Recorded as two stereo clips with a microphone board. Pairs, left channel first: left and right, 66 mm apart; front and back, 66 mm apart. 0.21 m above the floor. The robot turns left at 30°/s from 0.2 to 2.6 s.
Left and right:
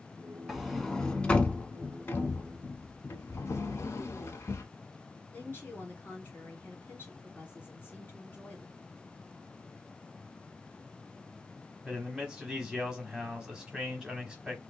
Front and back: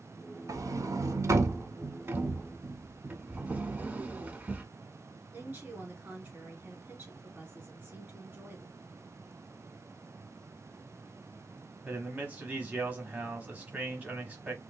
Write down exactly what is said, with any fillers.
Ling Chu, on the contrary, had a penchant for buses and seemed to enjoy them. But in the midst of these yells and howls, a strange, unexpected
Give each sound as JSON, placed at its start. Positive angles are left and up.
{"t": 0.5, "sound": "a sliding door", "azimuth_deg": -175, "distance_m": 0.6}
{"t": 5.3, "sound": "a woman speaking", "azimuth_deg": 135, "distance_m": 2.0}
{"t": 11.8, "sound": "a man speaking", "azimuth_deg": -150, "distance_m": 1.1}